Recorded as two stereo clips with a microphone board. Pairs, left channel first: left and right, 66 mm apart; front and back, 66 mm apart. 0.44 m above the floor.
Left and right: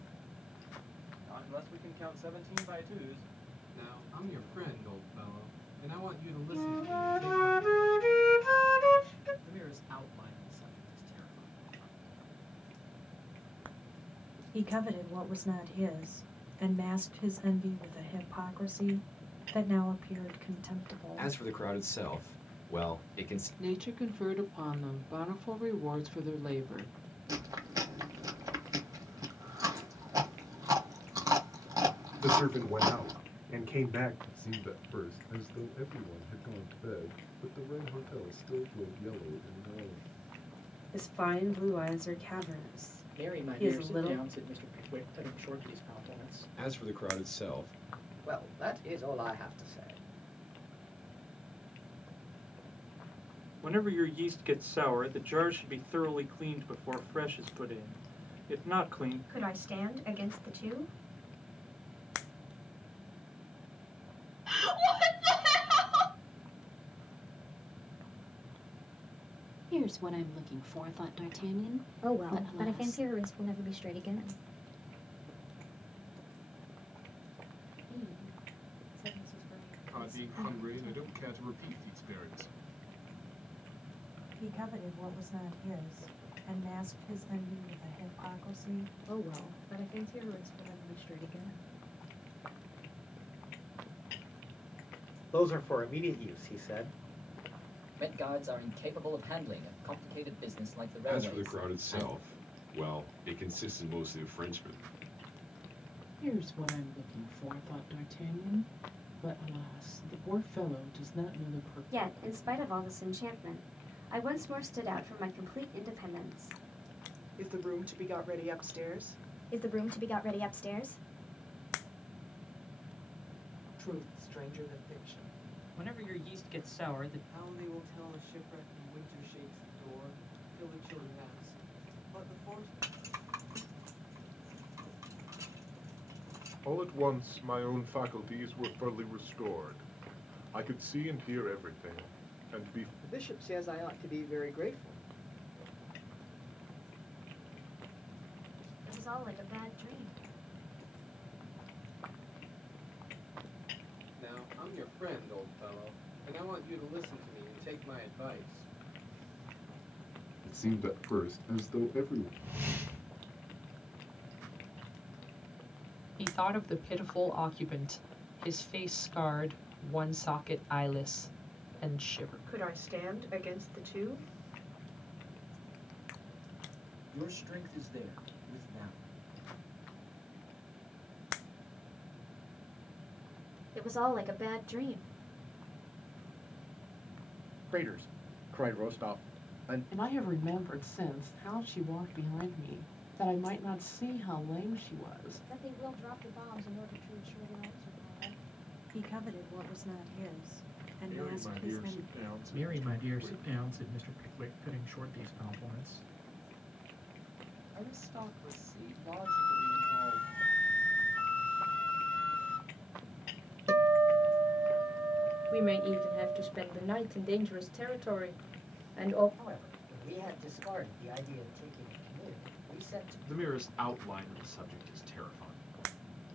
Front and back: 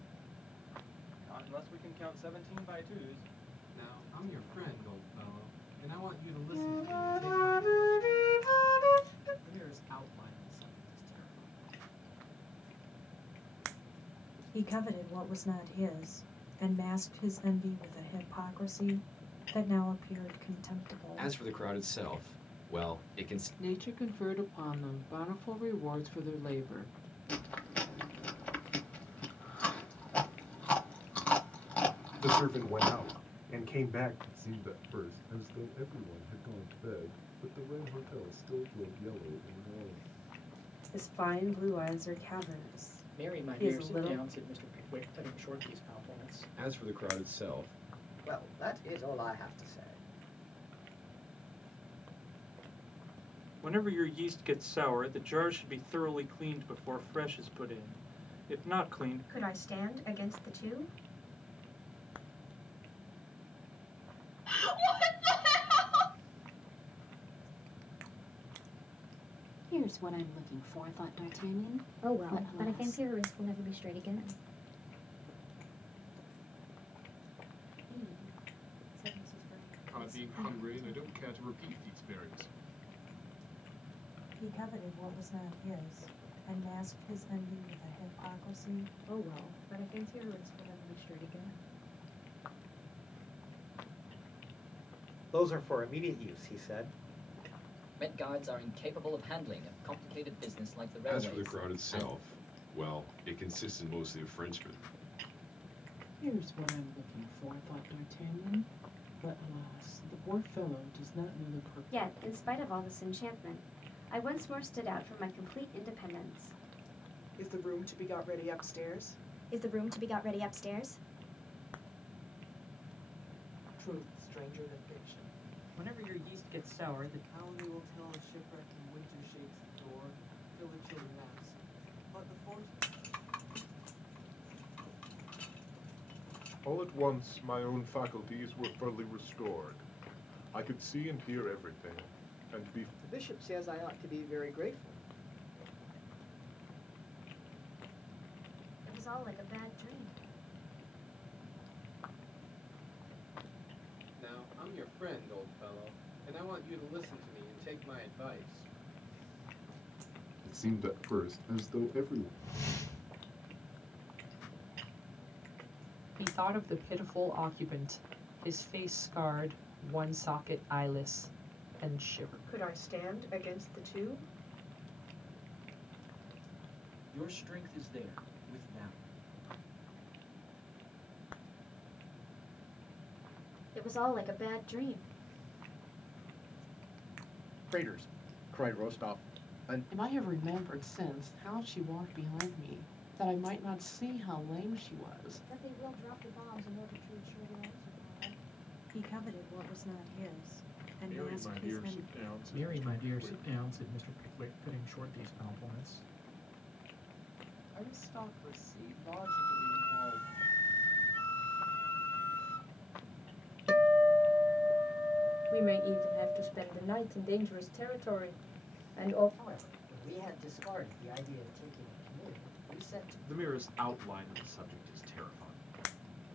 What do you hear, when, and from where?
1.2 s a man speaking: 105° right, 1.5 m; by 4.7 s 30° right, 2 m
3.7 s a man speaking: 40° right, 2 m
6.5 s a flute: 5° left, 1.0 m
9.4 s a man speaking: 25° right, 2 m
14.5 s a woman speaking: 30° right, 1.7 m
21.2 s a man speaking: 70° left, 0.9 m
23.6 s a woman speaking: 30° right, 0.8 m
27.3 s chewing: 70° right, 1.0 m
32.2 s a man speaking: 70° right, 1.7 m
34.3 s a man speaking: 150° left, 1.1 m
40.9 s a woman speaking: 15° left, 1.8 m
43.1 s a man speaking: 110° right, 1.3 m
46.6 s a man speaking: 165° left, 1.0 m
48.3 s a man speaking: 25° right, 1.6 m
53.6 s a man speaking: 115° right, 1.0 m
59.3 s a woman speaking: 35° right, 2.5 m
64.5 s laughter: 25° right, 0.7 m
69.7 s a woman speaking: 10° right, 1.0 m
72.0 s a woman speaking: 160° right, 0.9 m
77.9 s a woman speaking: 35° left, 1.8 m
79.9 s a man speaking: 115° right, 1.4 m
84.4 s a woman speaking: 40° right, 2.5 m
89.1 s a woman speaking: 35° left, 0.9 m
95.3 s a man speaking: 65° left, 0.8 m
98.0 s a man speaking: 80° right, 2 m
101.1 s a man speaking: 65° right, 1.6 m
106.2 s a woman speaking: 15° left, 1.4 m
111.9 s a woman speaking: 65° right, 1.5 m
117.4 s a woman speaking: 40° right, 1.1 m
119.5 s a woman speaking: 100° left, 0.8 m
123.8 s a woman speaking: 30° left, 1.5 m
125.8 s a man speaking: 170° left, 1.1 m
127.3 s a man speaking: 45° right, 2.5 m
132.8 s a rattle: 70° right, 0.9 m
136.7 s a man speaking: 45° right, 0.9 m
143.0 s a man speaking: 45° left, 0.7 m
148.8 s a woman speaking: 35° right, 2.5 m
154.2 s a man speaking: 120° right, 1.1 m
160.4 s a man speaking: 100° left, 0.9 m
162.4 s a whoosh: 35° right, 2 m
166.2 s a woman speaking: 160° left, 1.0 m
172.5 s a woman speaking: 40° right, 2.0 m
177.1 s a man speaking: 100° right, 1.6 m
183.8 s a woman speaking: 55° right, 1.0 m
187.7 s a man speaking: 65° right, 0.8 m
189.9 s a woman speaking: 75° left, 1.0 m
195.5 s a woman speaking: 5° left, 1.3 m
198.9 s a woman speaking: 45° right, 0.8 m
201.1 s a man speaking: 75° right, 1.5 m
202.5 s a man speaking: 35° right, 2.5 m
207.7 s a woman speaking: 50° right, 1.9 m
209.2 s a flute: 30° left, 0.7 m
213.7 s a guitar: 100° right, 1.3 m
215.5 s a woman speaking: 15° right, 1.2 m
219.4 s a man speaking: 45° right, 2 m
223.3 s a man speaking: 150° right, 1.4 m